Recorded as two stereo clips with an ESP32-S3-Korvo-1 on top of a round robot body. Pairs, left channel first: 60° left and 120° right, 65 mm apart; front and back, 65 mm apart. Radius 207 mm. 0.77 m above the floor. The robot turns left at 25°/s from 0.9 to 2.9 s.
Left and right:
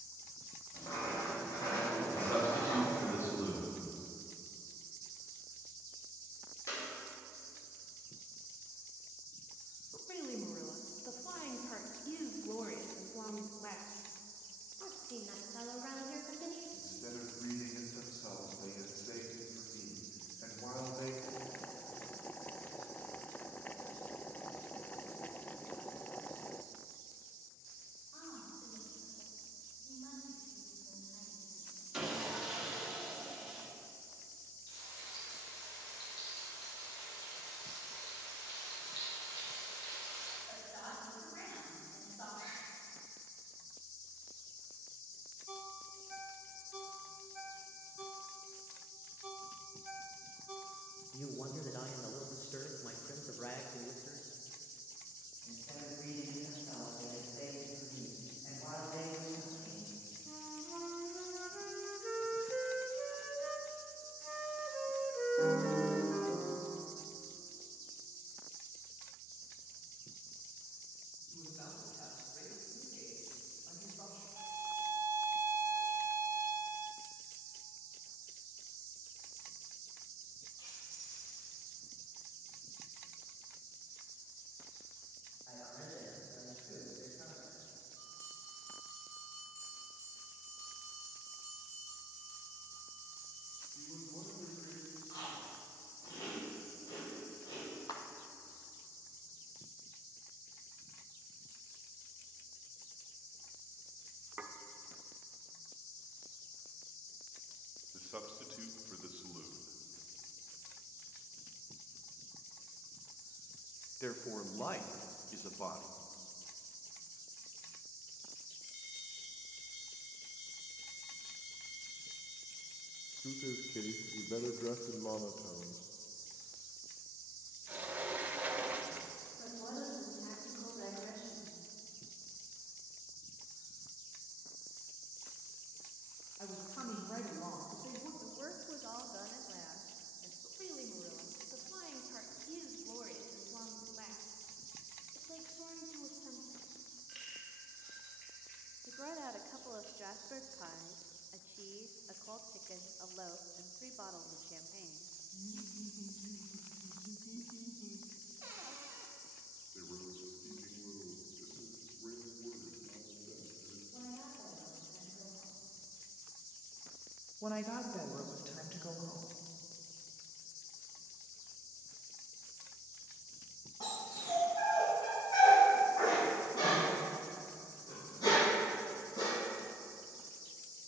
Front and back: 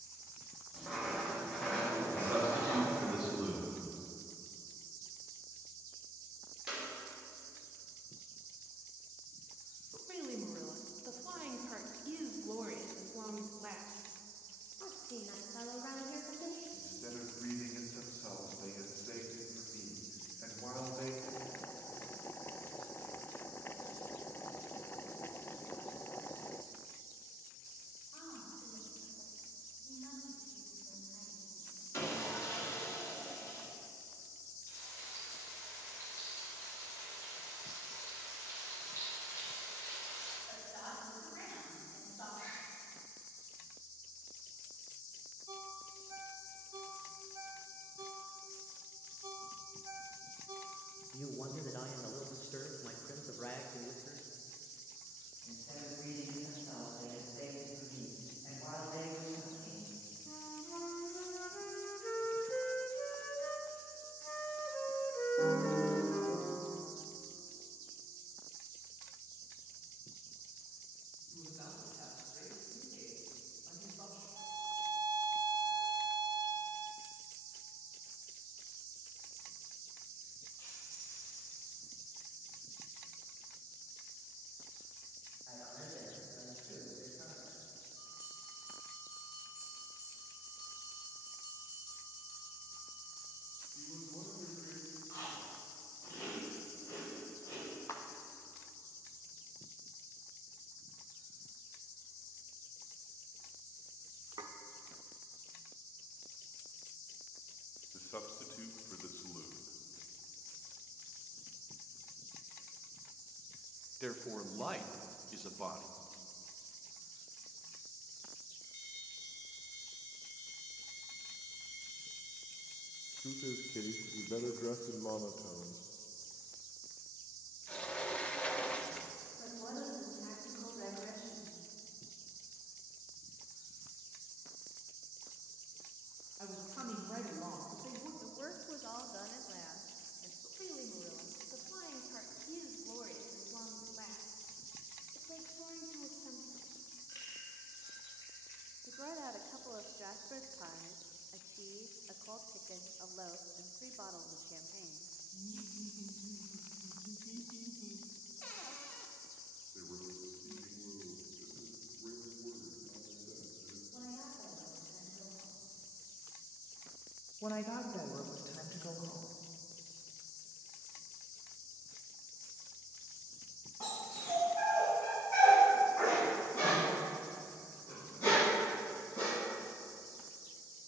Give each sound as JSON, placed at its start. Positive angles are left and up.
{"t": 0.7, "sound": "writing", "azimuth_deg": 100, "distance_m": 4.0}
{"t": 2.1, "sound": "a man speaking", "azimuth_deg": 125, "distance_m": 3.0}
{"t": 6.7, "sound": "a clap", "azimuth_deg": 100, "distance_m": 2.5}
{"t": 9.9, "sound": "a woman speaking", "azimuth_deg": 115, "distance_m": 1.3}
{"t": 14.8, "sound": "a woman speaking", "azimuth_deg": -20, "distance_m": 1.1}
{"t": 16.7, "sound": "a man speaking", "azimuth_deg": 65, "distance_m": 2.0}
{"t": 21.2, "sound": "boiling", "azimuth_deg": 15, "distance_m": 0.5}
{"t": 28.1, "sound": "a woman speaking", "azimuth_deg": 20, "distance_m": 3.5}
{"t": 31.9, "sound": "sawing", "azimuth_deg": -40, "distance_m": 2.0}
{"t": 34.7, "sound": "frying", "azimuth_deg": 55, "distance_m": 4.0}
{"t": 40.5, "sound": "a woman speaking", "azimuth_deg": 25, "distance_m": 4.0}
{"t": 42.4, "sound": "a bird", "azimuth_deg": 70, "distance_m": 2.5}
{"t": 45.5, "sound": "a ringtone", "azimuth_deg": 165, "distance_m": 0.9}
{"t": 51.1, "sound": "a man speaking", "azimuth_deg": 35, "distance_m": 1.1}
{"t": 55.4, "sound": "a man speaking", "azimuth_deg": 25, "distance_m": 4.5}
{"t": 60.3, "sound": "a flute", "azimuth_deg": -40, "distance_m": 1.0}
{"t": 65.4, "sound": "a piano", "azimuth_deg": 10, "distance_m": 2.0}
{"t": 71.3, "sound": "a man speaking", "azimuth_deg": 115, "distance_m": 4.0}
{"t": 74.4, "sound": "a violin", "azimuth_deg": -175, "distance_m": 1.0}
{"t": 80.6, "sound": "keys jangling", "azimuth_deg": 55, "distance_m": 2.5}
{"t": 85.5, "sound": "a man speaking", "azimuth_deg": 100, "distance_m": 4.0}
{"t": 88.0, "sound": "a bell", "azimuth_deg": 15, "distance_m": 2.5}
{"t": 93.8, "sound": "a man speaking", "azimuth_deg": 35, "distance_m": 2.0}
{"t": 95.1, "sound": "chewing", "azimuth_deg": 45, "distance_m": 3.0}
{"t": 97.9, "sound": "a clap", "azimuth_deg": 45, "distance_m": 0.8}
{"t": 104.4, "sound": "dishes clattering", "azimuth_deg": 175, "distance_m": 0.7}
{"t": 107.9, "sound": "a man speaking", "azimuth_deg": -50, "distance_m": 0.9}
{"t": 114.0, "sound": "a man speaking", "azimuth_deg": 85, "distance_m": 0.9}
{"t": 118.6, "sound": "a bell", "azimuth_deg": -30, "distance_m": 1.3}
{"t": 123.2, "sound": "a man speaking", "azimuth_deg": 25, "distance_m": 0.5}
{"t": 127.7, "sound": "a sliding door", "azimuth_deg": -65, "distance_m": 0.9}
{"t": 129.4, "sound": "a woman speaking", "azimuth_deg": 50, "distance_m": 2.5}
{"t": 136.4, "sound": "a woman speaking", "azimuth_deg": 105, "distance_m": 1.1}
{"t": 138.2, "sound": "a woman speaking", "azimuth_deg": -75, "distance_m": 0.8}
{"t": 140.4, "sound": "a woman speaking", "azimuth_deg": -40, "distance_m": 1.4}
{"t": 147.1, "sound": "a clink", "azimuth_deg": -30, "distance_m": 1.8}
{"t": 148.9, "sound": "a woman speaking", "azimuth_deg": -165, "distance_m": 0.7}
{"t": 155.3, "sound": "laughter", "azimuth_deg": 75, "distance_m": 1.4}
{"t": 158.4, "sound": "a cupboard door", "azimuth_deg": -65, "distance_m": 1.0}
{"t": 159.7, "sound": "a man speaking", "azimuth_deg": 125, "distance_m": 1.7}
{"t": 163.9, "sound": "a woman speaking", "azimuth_deg": 45, "distance_m": 3.0}
{"t": 167.4, "sound": "a woman speaking", "azimuth_deg": -5, "distance_m": 1.3}
{"t": 173.8, "sound": "a dog barking", "azimuth_deg": 65, "distance_m": 4.0}